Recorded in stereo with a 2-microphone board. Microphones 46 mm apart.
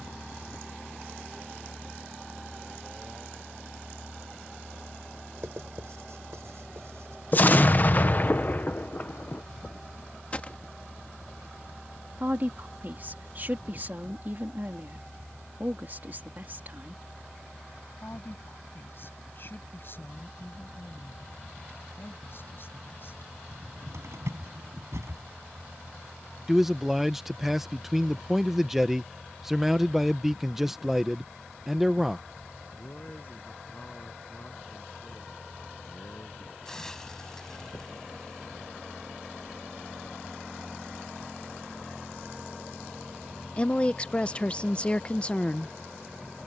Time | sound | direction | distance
5.4 | writing | 75° right (ahead or behind) | ?
7.3 | an explosion | 40° left (ahead or behind) | ?
10.3 | a gunshot | 25° left (ahead or behind) | ?
12.2 | a woman speaking | 45° right (ahead or behind) | ?
18.0 | a woman speaking | 55° left (ahead or behind) | ?
23.5 | a cupboard door | 85° right | ?
26.5 | a man speaking | 5° right (ahead or behind) | ?
32.8 | a man speaking | 50° left (ahead or behind) | ?
36.6 | a hiss | 10° left (ahead or behind) | ?
43.6 | a woman speaking | 25° left (ahead or behind) | ?